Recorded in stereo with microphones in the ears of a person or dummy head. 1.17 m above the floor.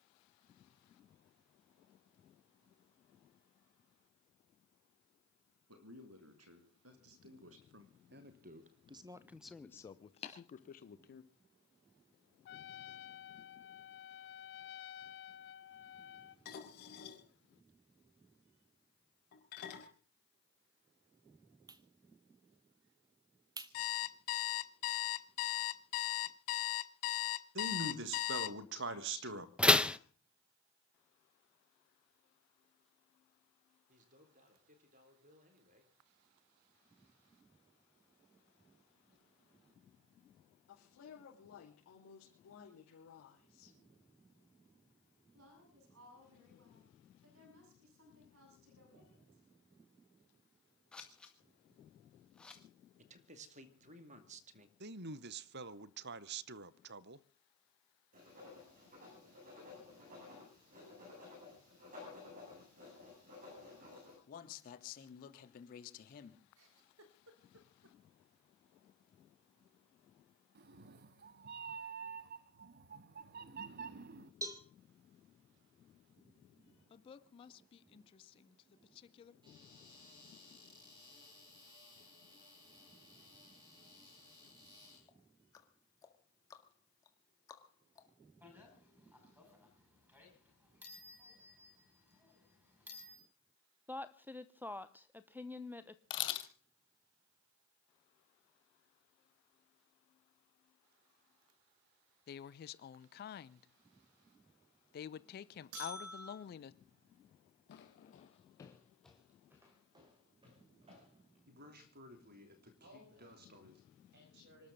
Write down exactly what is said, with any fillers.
But real literature, as distinguished from anecdote, does not concern itself with superficial appearance. They knew this fellow would try to stir up. He's doped out a fifty dollar bill anyway. A flare of light almost blinded her eyes. Love is all very well, but there must be something else to go with it. It took this fleet three months to make... They knew this fellow would try to stir up trouble. Once that same look had been raised to him. A book must be interesting to the particular... Thought fitted thought. Opinion met a... They were his own kind. They would take him out of the loneliness. He brushed furtively at the cake dust on his...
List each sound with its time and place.
5.7 s a man speaking: 75° right (ahead or behind), 2.5 m; by 11.2 s 55° left (ahead or behind), 1.6 m
10.2 s tapping: 35° left (ahead or behind), 4 m
12.4 s a trumpet: 60° left (ahead or behind), 1.1 m
16.4 s dishes clattering: 60° left (ahead or behind), 4.5 m
21.7 s a clap: 15° right (ahead or behind), 0.7 m
23.7 s an alarm clock: 50° left (ahead or behind), 0.7 m
27.6 s a man speaking: 60° right (ahead or behind), 1.4 m
29.6 s a door slam: 10° right (ahead or behind), 0.7 m
33.9 s a man speaking: 50° right (ahead or behind), 4.5 m
40.7 s a woman speaking: 85° left, 5 m
45.3 s a woman speaking: 85° right, 7.5 m
50.9 s scissors: 10° left (ahead or behind), 1.9 m
53.0 s a man speaking: 45° right (ahead or behind), 2.5 m
54.8 s a man speaking: 60° right (ahead or behind), 0.6 m
58.1 s writing: 45° right (ahead or behind), 9 m
64.3 s a man speaking: 50° left (ahead or behind), 3 m
66.6 s a giggle: 65° right (ahead or behind), 3 m
70.5 s a cat meowing: 50° right (ahead or behind), 0.6 m
74.4 s a cowbell: 20° right (ahead or behind), 1.7 m
76.9 s a woman speaking: 30° left (ahead or behind), 1.7 m
79.4 s a cupboard door: 20° right (ahead or behind), 8 m
85.1 s ticking: 20° left (ahead or behind), 2 m
88.4 s a bicycle bell: 5° right (ahead or behind), 6.5 m
93.9 s a woman speaking: 5° right (ahead or behind), 0.8 m
96.1 s a camera shutter: 30° left (ahead or behind), 1.9 m
102.3 s a woman speaking: 45° left (ahead or behind), 0.8 m
105.7 s a buzzer: 75° right (ahead or behind), 9.5 m
107.7 s footsteps: 55° left (ahead or behind), 2.5 m; by 111.4 s 35° right (ahead or behind), 5 m
111.5 s a man speaking: 50° right (ahead or behind), 3 m
112.8 s a woman speaking: 60° right (ahead or behind), 8 m